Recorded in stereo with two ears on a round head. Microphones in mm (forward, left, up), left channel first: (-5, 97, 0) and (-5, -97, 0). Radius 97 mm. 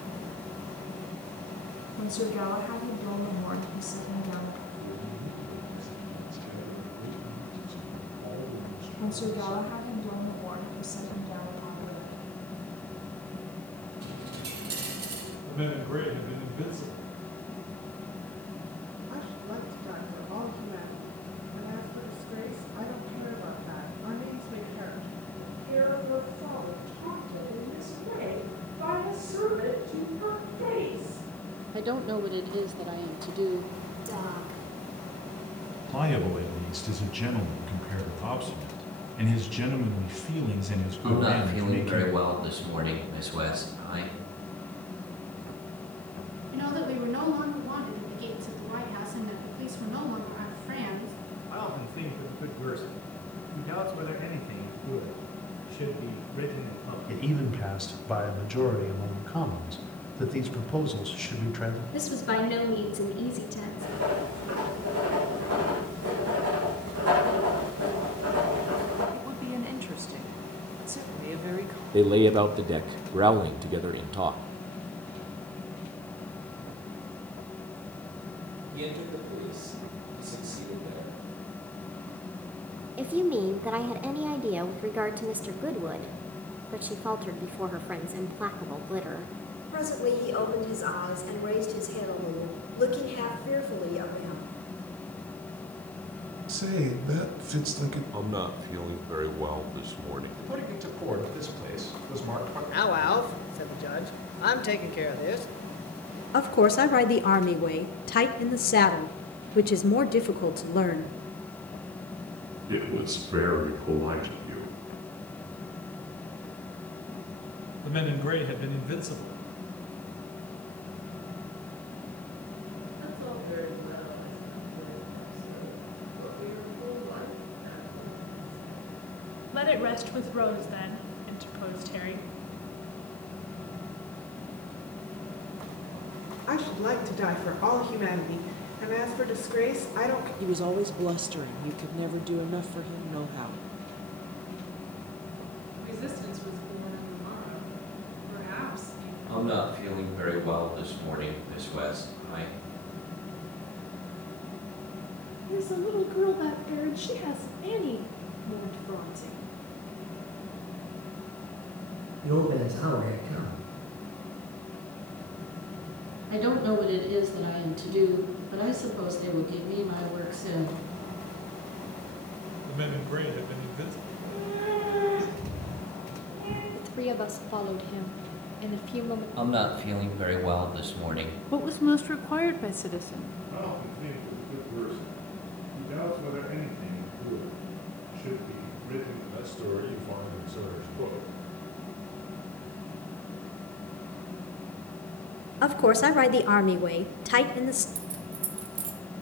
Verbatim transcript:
When Sir Galahad had blown the horn, he set him down. When Sir Galahad had blown the horn, he set him down upon the bed. The men in grey had been invincible. I should like to die for all humanity. And as for disgrace, I don't care about that. Our names may perish. Here your father taunted in this way by a servant to her face. I don't know what it is that I am to do. Die. Pliable, at least, is a gentleman compared with obstinate, and his gentlemanly feelings and his good manner. I'm not feeling very well this morning, Miss West. I... You know that we were no longer wanted at the gates of the White House and that the police were no longer our friends. I often think of the good Gerson, who doubts whether anything good should be written in public. It even passed by a majority among the Commons that these proposals should be tried. This was by no means an easy task. It would be an interesting, certainly a very... They lay about the deck, growling together in talk. He entered the police. He succeeded there. If you mean that I had any idea with regard to Mister Goodwood, but she faltered before her friend's implacable glitter. Presently he opened his eyes and raised his head a little, looking half fearfully around. Say, that fits like a... I'm not feeling very well this morning. Putting into court at this place was marked by... Now, Alf, said the judge, I'm taking care of this. Of course, I ride the army way, tight in the saddle, which is more difficult to learn. It was very polite of you. The men in grey had been invincible. Let it rest with Rose, then, interposed Harry. I should like to die for all humanity, and as for disgrace, I don't... He was always blustering. You could never do enough for him, no how. Resistance was born in the morrow. Perhaps... I'm not feeling very well this morning, Miss West. I... There's a little girl back there, and she hasn't any, mourned Phronsie. The old man's hour had come. I don't know what it is that I am to do, but I suppose they will give me my work soon. The men in grey have been invincible. The three of us followed him. In a few moments... I'm not feeling very well this morning. What was most required by citizen? I often think of a good person. He doubts whether anything good should be written in that story you find in Sutter's book. Of course, I ride the army way, tight in the...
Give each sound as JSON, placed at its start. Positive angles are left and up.
{"t": 2.0, "sound": "a woman speaking", "side_deg": 70, "distance_m": 5.0}
{"t": 4.7, "sound": "a man speaking", "side_deg": -55, "distance_m": 7.0}
{"t": 9.0, "sound": "a woman speaking", "side_deg": 20, "distance_m": 4.5}
{"t": 14.0, "sound": "a dropped coin", "side_deg": -50, "distance_m": 2.5}
{"t": 15.5, "sound": "a man speaking", "side_deg": -10, "distance_m": 4.5}
{"t": 19.1, "sound": "a woman speaking", "side_deg": -20, "distance_m": 9.5}
{"t": 25.4, "sound": "a woman speaking", "side_deg": -50, "distance_m": 8.5}
{"t": 31.7, "sound": "a woman speaking", "side_deg": -20, "distance_m": 0.8}
{"t": 34.0, "sound": "a woman speaking", "side_deg": -25, "distance_m": 5.0}
{"t": 35.9, "sound": "a man speaking", "side_deg": 0, "distance_m": 3.5}
{"t": 41.0, "sound": "a man speaking", "side_deg": -25, "distance_m": 5.5}
{"t": 46.5, "sound": "a woman speaking", "side_deg": -60, "distance_m": 4.5}
{"t": 51.5, "sound": "a man speaking", "side_deg": 20, "distance_m": 5.5}
{"t": 57.1, "sound": "a man speaking", "side_deg": 5, "distance_m": 3.0}
{"t": 61.9, "sound": "a woman speaking", "side_deg": 55, "distance_m": 5.5}
{"t": 63.8, "sound": "writing", "side_deg": -75, "distance_m": 10.0}
{"t": 69.1, "sound": "a woman speaking", "side_deg": -10, "distance_m": 1.4}
{"t": 71.9, "sound": "a man speaking", "side_deg": -20, "distance_m": 0.7}
{"t": 78.7, "sound": "a man speaking", "side_deg": -40, "distance_m": 9.5}
{"t": 83.0, "sound": "a woman speaking", "side_deg": -5, "distance_m": 0.9}
{"t": 89.7, "sound": "a woman speaking", "side_deg": 45, "distance_m": 6.0}
{"t": 96.5, "sound": "a man speaking", "side_deg": -65, "distance_m": 2.5}
{"t": 98.1, "sound": "a man speaking", "side_deg": -15, "distance_m": 1.2}
{"t": 100.4, "sound": "a man speaking", "side_deg": -15, "distance_m": 4.0}
{"t": 102.7, "sound": "a man speaking", "side_deg": 45, "distance_m": 1.3}
{"t": 106.3, "sound": "a woman speaking", "side_deg": 45, "distance_m": 1.0}
{"t": 112.7, "sound": "a man speaking", "side_deg": -20, "distance_m": 5.5}
{"t": 117.8, "sound": "a man speaking", "side_deg": 40, "distance_m": 4.0}
{"t": 123.0, "sound": "a woman speaking", "side_deg": -80, "distance_m": 8.5}
{"t": 129.5, "sound": "a woman speaking", "side_deg": 65, "distance_m": 2.0}
{"t": 136.5, "sound": "a woman speaking", "side_deg": 50, "distance_m": 1.9}
{"t": 140.4, "sound": "a woman speaking", "side_deg": -25, "distance_m": 0.7}
{"t": 145.8, "sound": "a woman speaking", "side_deg": -55, "distance_m": 6.0}
{"t": 149.3, "sound": "a man speaking", "side_deg": -65, "distance_m": 10.0}
{"t": 155.5, "sound": "a woman speaking", "side_deg": 30, "distance_m": 1.5}
{"t": 162.2, "sound": "a man speaking", "side_deg": -65, "distance_m": 3.0}
{"t": 166.3, "sound": "a woman speaking", "side_deg": -70, "distance_m": 5.0}
{"t": 172.7, "sound": "a man speaking", "side_deg": -55, "distance_m": 2.0}
{"t": 174.1, "sound": "a cat meowing", "side_deg": -30, "distance_m": 4.5}
{"t": 176.8, "sound": "a woman speaking", "side_deg": 25, "distance_m": 1.0}
{"t": 179.4, "sound": "a man speaking", "side_deg": -25, "distance_m": 2.5}
{"t": 181.5, "sound": "a woman speaking", "side_deg": 10, "distance_m": 0.8}
{"t": 183.5, "sound": "a man speaking", "side_deg": -55, "distance_m": 7.5}
{"t": 189.3, "sound": "a man speaking", "side_deg": -25, "distance_m": 9.5}
{"t": 195.6, "sound": "a woman speaking", "side_deg": 50, "distance_m": 1.2}
{"t": 197.9, "sound": "keys jangling", "side_deg": -70, "distance_m": 1.7}